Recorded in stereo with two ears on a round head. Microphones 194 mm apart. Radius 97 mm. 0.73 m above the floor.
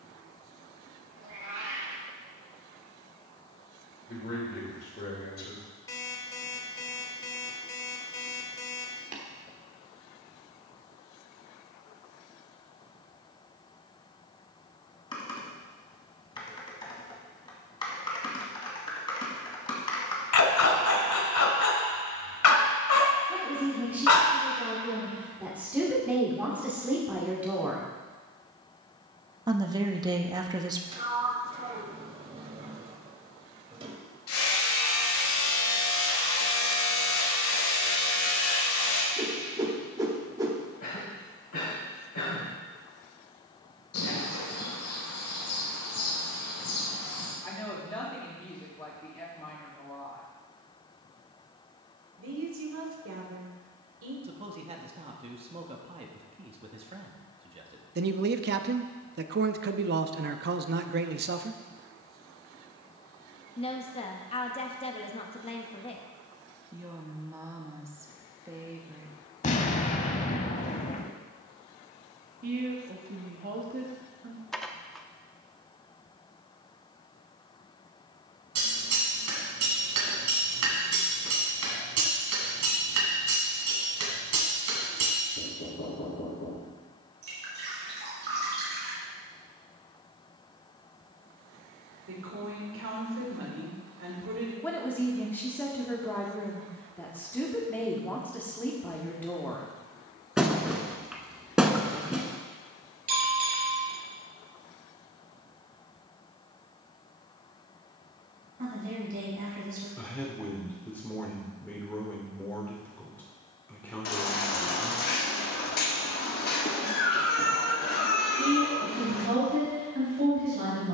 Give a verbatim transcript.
The great big experiences. What is it, Lacey? What can make out there? That stupid maid wants to sleep by your door. On the very day after this... I know of nothing in music like the F minor mirage. These you must gather. Suppose he had to stop to smoke a pipe of peace with his friend, suggested. Then you believe, Captain, that Corinth could be lost and our cause not greatly suffer? No, sir. Our deaf devil is not to blame for this. Your mama's favorite. Here, officially halted. They coined counterfeit money and put it... When it was evening, she said to her bridegroom, that stupid maid wants to sleep by your door. On the very day after this... A headwind this morning made rowing more difficult. I counteracted it. He halted and formed his line of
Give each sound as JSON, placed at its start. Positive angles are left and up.
{"t": 1.2, "sound": "a cat meowing", "side_deg": -65, "distance_m": 2.5}
{"t": 4.1, "sound": "a man speaking", "side_deg": 45, "distance_m": 2.5}
{"t": 5.9, "sound": "an alarm clock", "side_deg": 15, "distance_m": 1.1}
{"t": 9.1, "sound": "tapping", "side_deg": -35, "distance_m": 1.2}
{"t": 15.1, "sound": "typing on a keyboard", "side_deg": 25, "distance_m": 1.8}
{"t": 20.3, "sound": "a dog barking", "side_deg": 80, "distance_m": 1.7}
{"t": 23.3, "sound": "a woman speaking", "side_deg": -10, "distance_m": 2.0}
{"t": 29.5, "sound": "a woman speaking", "side_deg": -20, "distance_m": 0.6}
{"t": 30.9, "sound": "a sliding door", "side_deg": -25, "distance_m": 1.0}
{"t": 34.3, "sound": "hammering", "side_deg": 70, "distance_m": 1.8}
{"t": 39.2, "sound": "a whoosh", "side_deg": -15, "distance_m": 1.0}
{"t": 40.8, "sound": "a cough", "side_deg": 80, "distance_m": 4.5}
{"t": 43.9, "sound": "a bird", "side_deg": 75, "distance_m": 2.5}
{"t": 47.4, "sound": "a woman speaking", "side_deg": 25, "distance_m": 1.5}
{"t": 52.2, "sound": "a woman speaking", "side_deg": -65, "distance_m": 2.0}
{"t": 54.2, "sound": "a man speaking", "side_deg": -30, "distance_m": 1.1}
{"t": 58.0, "sound": "a man speaking", "side_deg": -50, "distance_m": 0.6}
{"t": 63.6, "sound": "a woman speaking", "side_deg": 25, "distance_m": 1.0}
{"t": 66.7, "sound": "a woman speaking", "side_deg": -15, "distance_m": 0.8}
{"t": 69.4, "sound": "an explosion", "side_deg": 35, "distance_m": 0.7}
{"t": 72.4, "sound": "a woman speaking", "side_deg": -45, "distance_m": 1.3}
{"t": 74.5, "sound": "dishes clattering", "side_deg": 0, "distance_m": 0.6}
{"t": 78.5, "sound": "scissors", "side_deg": -75, "distance_m": 2.5}
{"t": 85.3, "sound": "knocking", "side_deg": 85, "distance_m": 4.0}
{"t": 87.2, "sound": "dripping", "side_deg": -50, "distance_m": 4.0}
{"t": 92.1, "sound": "a woman speaking", "side_deg": -65, "distance_m": 2.5}
{"t": 94.6, "sound": "a woman speaking", "side_deg": 10, "distance_m": 1.5}
{"t": 100.4, "sound": "a thud", "side_deg": -5, "distance_m": 1.3}
{"t": 103.1, "sound": "a bell", "side_deg": -40, "distance_m": 4.0}
{"t": 108.6, "sound": "a woman speaking", "side_deg": -40, "distance_m": 3.0}
{"t": 110.0, "sound": "a man speaking", "side_deg": 10, "distance_m": 2.0}
{"t": 114.0, "sound": "a baby crying", "side_deg": 45, "distance_m": 1.2}
{"t": 118.4, "sound": "a woman speaking", "side_deg": -55, "distance_m": 3.0}